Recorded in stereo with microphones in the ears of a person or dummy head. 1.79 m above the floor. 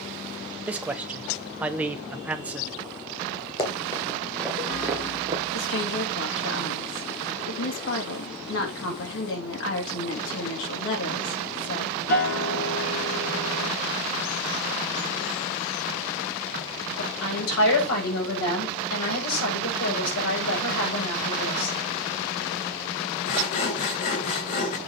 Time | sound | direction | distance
0.7 | a man speaking | 10° right (ahead or behind) | 1.0 m
3.6 | running footsteps | 30° left (ahead or behind) | 2.5 m
5.5 | a woman speaking | 75° left (ahead or behind) | 3.5 m
12.1 | a guitar | 50° left (ahead or behind) | 1.8 m
17.0 | a woman speaking | 85° left | 5 m
23.2 | sawing | 40° left (ahead or behind) | 2.0 m